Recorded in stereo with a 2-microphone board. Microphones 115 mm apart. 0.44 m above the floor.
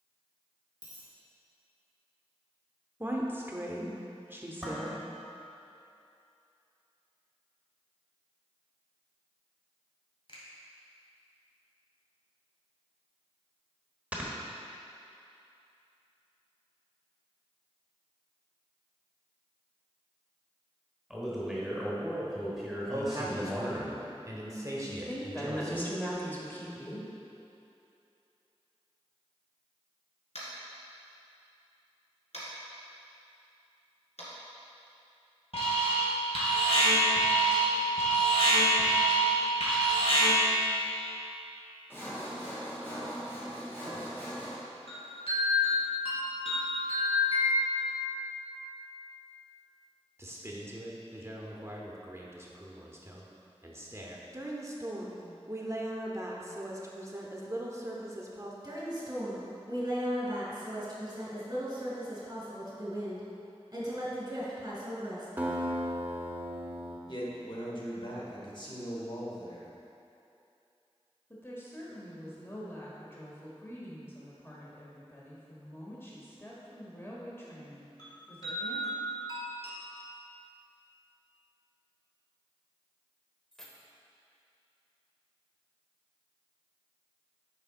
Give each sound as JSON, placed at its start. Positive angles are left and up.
{"t": 0.8, "sound": "a dropped coin", "side_deg": 45, "distance_m": 2.0}
{"t": 3.0, "sound": "a woman speaking", "side_deg": -20, "distance_m": 0.9}
{"t": 4.6, "sound": "dishes clattering", "side_deg": 0, "distance_m": 1.3}
{"t": 10.3, "sound": "a finger snap", "side_deg": 55, "distance_m": 2.0}
{"t": 14.1, "sound": "snoring", "side_deg": -15, "distance_m": 1.1}
{"t": 21.1, "sound": "a man speaking", "side_deg": -5, "distance_m": 1.5}
{"t": 22.9, "sound": "a man speaking", "side_deg": -30, "distance_m": 1.2}
{"t": 24.8, "sound": "a woman speaking", "side_deg": 15, "distance_m": 1.3}
{"t": 30.4, "sound": "tapping", "side_deg": 85, "distance_m": 2.0}
{"t": 35.5, "sound": "an alarm", "side_deg": 70, "distance_m": 2.0}
{"t": 41.9, "sound": "sawing", "side_deg": 20, "distance_m": 2.0}
{"t": 44.9, "sound": "a chime", "side_deg": 65, "distance_m": 2.5}
{"t": 50.2, "sound": "a man speaking", "side_deg": -25, "distance_m": 0.9}
{"t": 54.3, "sound": "a woman speaking", "side_deg": -30, "distance_m": 0.8}
{"t": 58.6, "sound": "a woman speaking", "side_deg": -35, "distance_m": 2.5}
{"t": 65.4, "sound": "a guitar", "side_deg": -15, "distance_m": 0.7}
{"t": 67.1, "sound": "a man speaking", "side_deg": 50, "distance_m": 1.2}
{"t": 71.3, "sound": "a woman speaking", "side_deg": 20, "distance_m": 1.3}
{"t": 78.0, "sound": "a chime", "side_deg": 40, "distance_m": 2.0}
{"t": 79.6, "sound": "a bell", "side_deg": 75, "distance_m": 2.0}
{"t": 83.5, "sound": "keys jangling", "side_deg": 5, "distance_m": 0.9}